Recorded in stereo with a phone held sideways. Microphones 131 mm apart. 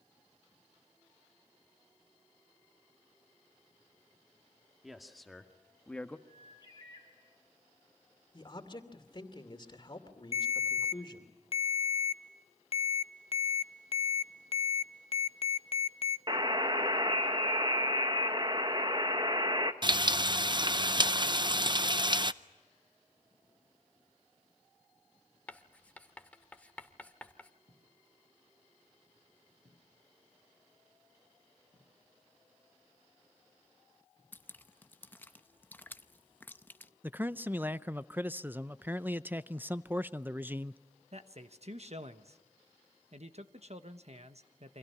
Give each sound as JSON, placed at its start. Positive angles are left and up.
{"t": 4.8, "sound": "a man speaking", "side_deg": 0, "distance_m": 1.8}
{"t": 6.3, "sound": "a bird", "side_deg": 30, "distance_m": 3.0}
{"t": 8.3, "sound": "a man speaking", "side_deg": 35, "distance_m": 2.5}
{"t": 10.3, "sound": "a ringtone", "side_deg": 50, "distance_m": 0.5}
{"t": 16.3, "sound": "a buzzer", "side_deg": -35, "distance_m": 1.2}
{"t": 19.8, "sound": "frying", "side_deg": -35, "distance_m": 0.5}
{"t": 25.5, "sound": "writing", "side_deg": 10, "distance_m": 0.9}
{"t": 27.7, "sound": "footsteps", "side_deg": -55, "distance_m": 6.5}
{"t": 34.3, "sound": "dripping", "side_deg": 15, "distance_m": 0.6}
{"t": 37.0, "sound": "a man speaking", "side_deg": -15, "distance_m": 0.5}
{"t": 41.1, "sound": "a man speaking", "side_deg": -55, "distance_m": 1.1}